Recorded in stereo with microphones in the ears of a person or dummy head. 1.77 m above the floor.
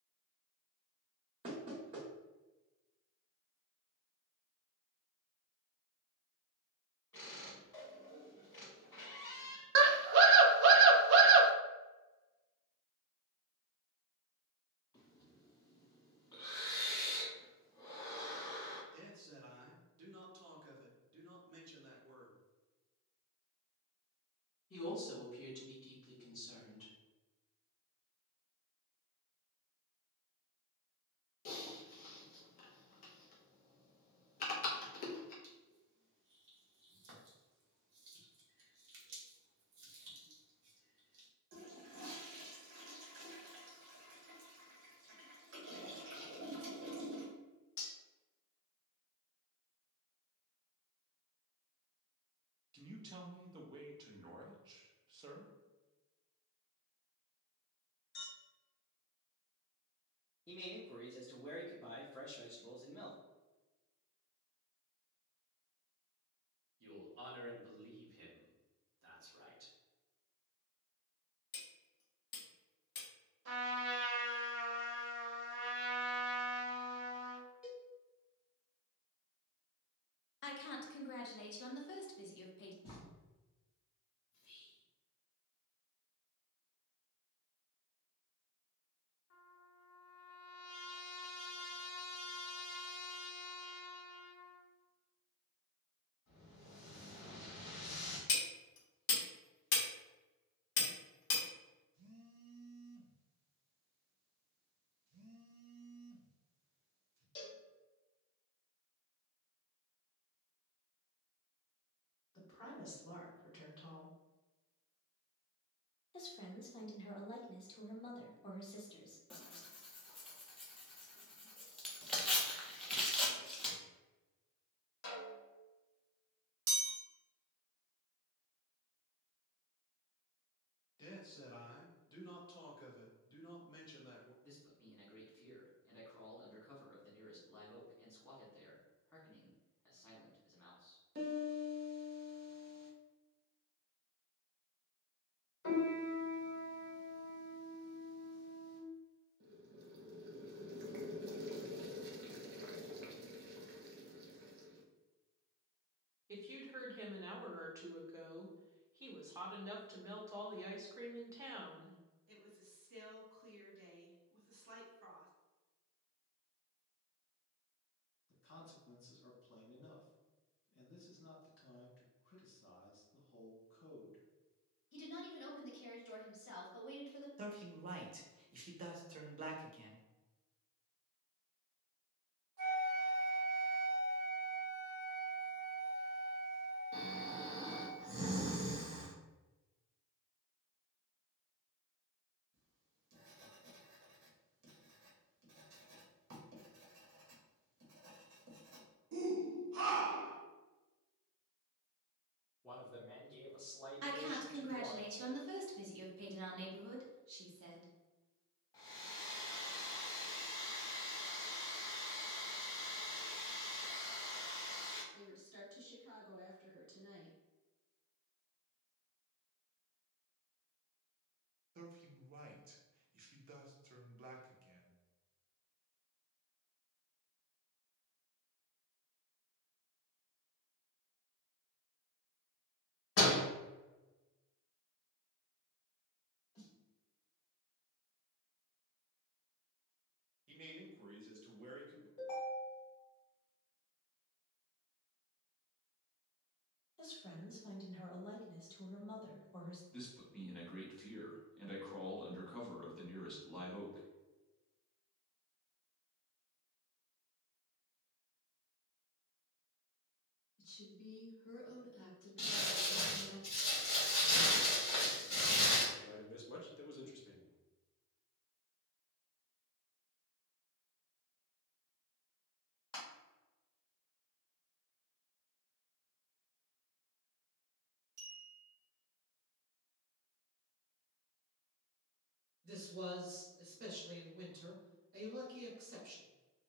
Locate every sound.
1.4 s knocking: 30° right (ahead or behind), 1.1 m
7.1 s a squeak: 20° left (ahead or behind), 1.5 m
9.8 s a scream: 65° right (ahead or behind), 0.5 m
14.9 s breathing: 25° left (ahead or behind), 1.6 m
18.9 s a man speaking: 85° right, 0.8 m
24.7 s a woman speaking: 35° left (ahead or behind), 1.0 m
31.4 s typing on a keyboard: 50° left (ahead or behind), 0.7 m
35.4 s crushing: 65° right (ahead or behind), 1.0 m
41.5 s a toilet flushing: 70° right (ahead or behind), 1.2 m
47.8 s cutlery clinking: 65° left (ahead or behind), 1.8 m
52.7 s a man speaking: 20° right (ahead or behind), 0.6 m
58.1 s a clink: 60° left (ahead or behind), 1.6 m
60.5 s a man speaking: 5° left (ahead or behind), 0.5 m
66.8 s a man speaking: 65° right (ahead or behind), 1.0 m
71.5 s hammering: 55° left (ahead or behind), 1.3 m
73.5 s a trumpet: 65° right (ahead or behind), 1.0 m
77.6 s a cowbell: 5° right (ahead or behind), 0.7 m
80.4 s a woman speaking: 65° left (ahead or behind), 0.7 m
82.8 s writing: 30° left (ahead or behind), 0.8 m
84.3 s whispering: 85° left, 1.4 m
89.3 s a trumpet: 75° left (ahead or behind), 0.7 m
96.3 s an explosion: 75° left (ahead or behind), 1.6 m
98.3 s hammering: 70° left (ahead or behind), 1.0 m
101.9 s a phone buzzing: 75° right (ahead or behind), 0.6 m
107.3 s a cowbell: 30° left (ahead or behind), 0.6 m
112.3 s a woman speaking: 20° left (ahead or behind), 1.4 m
116.1 s a woman speaking: 30° left (ahead or behind), 0.7 m
119.3 s tearing paper: 5° left (ahead or behind), 0.5 m
125.0 s a snare drum: 60° left (ahead or behind), 1.1 m
126.7 s a chime: 65° right (ahead or behind), 1.2 m
131.0 s a man speaking: 20° left (ahead or behind), 0.9 m
134.4 s a man speaking: 15° left (ahead or behind), 1.3 m
141.2 s a piano: 50° right (ahead or behind), 0.9 m
145.6 s a piano: 70° left (ahead or behind), 1.4 m
149.4 s boiling: 55° right (ahead or behind), 0.6 m
156.3 s a woman speaking: 15° right (ahead or behind), 0.6 m
162.3 s a woman speaking: 55° right (ahead or behind), 1.0 m
168.3 s a man speaking: 70° left (ahead or behind), 1.7 m
174.9 s a woman speaking: 65° left (ahead or behind), 1.5 m
177.4 s a man speaking: 40° right (ahead or behind), 0.6 m
182.6 s a flute: 60° right (ahead or behind), 0.9 m
186.9 s snoring: 35° right (ahead or behind), 0.6 m
192.5 s writing: 75° right (ahead or behind), 0.9 m
199.1 s a shout: 65° right (ahead or behind), 0.6 m
202.6 s a man speaking: 5° left (ahead or behind), 0.6 m
204.0 s a woman speaking: 75° right (ahead or behind), 0.8 m
208.7 s a hair dryer: 20° left (ahead or behind), 0.6 m
215.1 s a woman speaking: 85° right, 1.3 m
221.8 s a man speaking: 50° right (ahead or behind), 0.6 m
233.2 s a door slam: 60° left (ahead or behind), 1.6 m
236.6 s a snare drum: 35° left (ahead or behind), 1.4 m
240.5 s a man speaking: 45° right (ahead or behind), 0.8 m
242.2 s a ringtone: 35° left (ahead or behind), 1.3 m
247.0 s a woman speaking: 25° left (ahead or behind), 1.0 m
249.9 s a man speaking: 5° left (ahead or behind), 1.1 m
260.6 s a woman speaking: 75° left (ahead or behind), 1.2 m
262.4 s crumpling: 30° left (ahead or behind), 1.0 m
265.9 s a man speaking: 70° left (ahead or behind), 0.8 m
272.9 s crushing: 25° left (ahead or behind), 1.0 m
278.2 s a clink: 45° right (ahead or behind), 1.2 m
282.6 s a man speaking: 45° right (ahead or behind), 1.0 m